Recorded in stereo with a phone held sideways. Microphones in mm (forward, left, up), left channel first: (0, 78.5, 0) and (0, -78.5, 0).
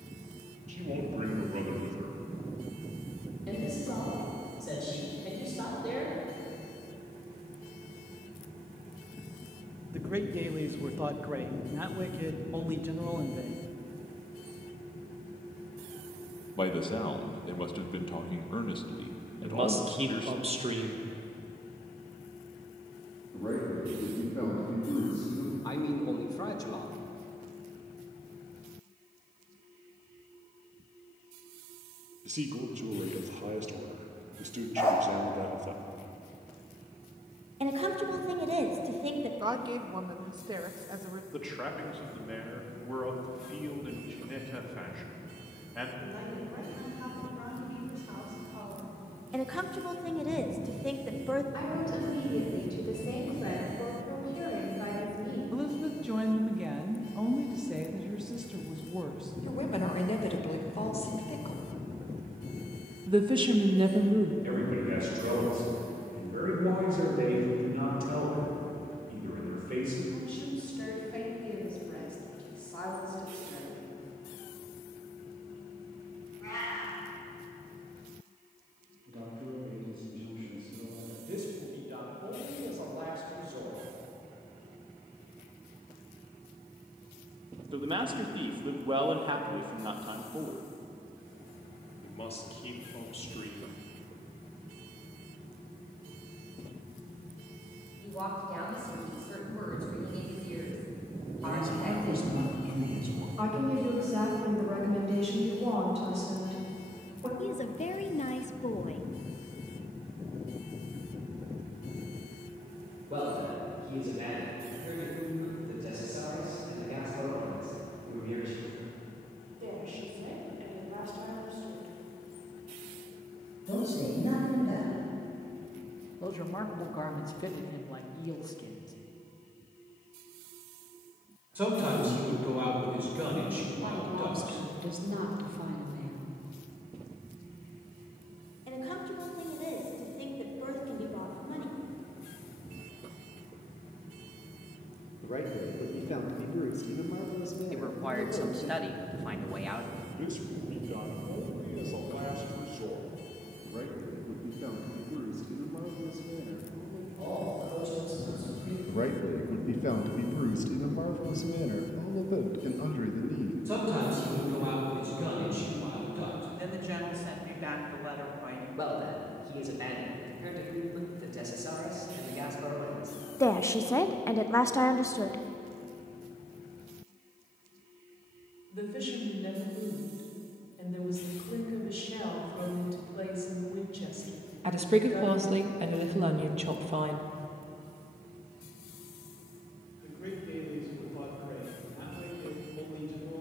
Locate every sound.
0.7 s a man speaking: 45° right (ahead or behind), 1.8 m
3.5 s a man speaking: 5° left (ahead or behind), 2.5 m
9.9 s a man speaking: 15° right (ahead or behind), 0.7 m
16.6 s a man speaking: 30° left (ahead or behind), 0.8 m
19.4 s a man speaking: 35° right (ahead or behind), 1.0 m
23.3 s a man speaking: 10° left (ahead or behind), 2 m
25.6 s a man speaking: 20° left (ahead or behind), 1.2 m
32.2 s a man speaking: 45° right (ahead or behind), 1.0 m
34.8 s a dog barking: 15° left (ahead or behind), 1.8 m
37.6 s a woman speaking: 40° right (ahead or behind), 1.0 m
39.4 s a woman speaking: 25° right (ahead or behind), 0.7 m
41.3 s a man speaking: centre (ahead or behind), 1.7 m
46.0 s a woman speaking: 20° right (ahead or behind), 3.5 m
49.3 s a woman speaking: centre (ahead or behind), 0.8 m
51.5 s a woman speaking: 25° left (ahead or behind), 3 m
55.5 s a woman speaking: 5° right (ahead or behind), 0.7 m
59.4 s a woman speaking: 40° left (ahead or behind), 0.9 m
63.1 s a woman speaking: 30° right (ahead or behind), 0.8 m
64.4 s a man speaking: 60° right (ahead or behind), 4 m
70.1 s a woman speaking: 10° left (ahead or behind), 2.5 m
76.4 s a cat meowing: 20° left (ahead or behind), 3.5 m
79.1 s a man speaking: 55° right (ahead or behind), 2 m
81.3 s a man speaking: 75° right (ahead or behind), 3 m
87.7 s a man speaking: 30° right (ahead or behind), 1.0 m
92.0 s a man speaking: 35° left (ahead or behind), 1.5 m
98.0 s a woman speaking: 5° left (ahead or behind), 4 m
101.4 s a man speaking: 60° right (ahead or behind), 2.5 m
103.4 s a woman speaking: 40° right (ahead or behind), 5 m
107.4 s a woman speaking: 45° left (ahead or behind), 0.6 m
113.1 s a man speaking: 45° right (ahead or behind), 3 m
119.6 s a woman speaking: 50° right (ahead or behind), 3.5 m
123.7 s a man speaking: 40° left (ahead or behind), 4.5 m
126.2 s a man speaking: 25° left (ahead or behind), 1.0 m
131.6 s a man speaking: 10° right (ahead or behind), 3 m
133.8 s a woman speaking: 60° right (ahead or behind), 1.8 m
138.7 s a woman speaking: 35° left (ahead or behind), 1.9 m
145.2 s a man speaking: 40° left (ahead or behind), 1.1 m
147.7 s a man speaking: 5° right (ahead or behind), 1.0 m
150.2 s a man speaking: 50° right (ahead or behind), 1.4 m
153.6 s a man speaking: 40° right (ahead or behind), 1.6 m
157.2 s a man speaking: 35° right (ahead or behind), 4.5 m
158.9 s a man speaking: 50° left (ahead or behind), 0.8 m
163.7 s a man speaking: 15° right (ahead or behind), 4.5 m
166.6 s a woman speaking: 15° right (ahead or behind), 1.9 m
168.8 s a man speaking: 25° right (ahead or behind), 2.5 m
173.4 s a woman speaking: 15° left (ahead or behind), 0.6 m
178.7 s a woman speaking: 35° left (ahead or behind), 2.5 m
184.6 s a woman speaking: 40° right (ahead or behind), 0.8 m
190.0 s a man speaking: 20° left (ahead or behind), 3.5 m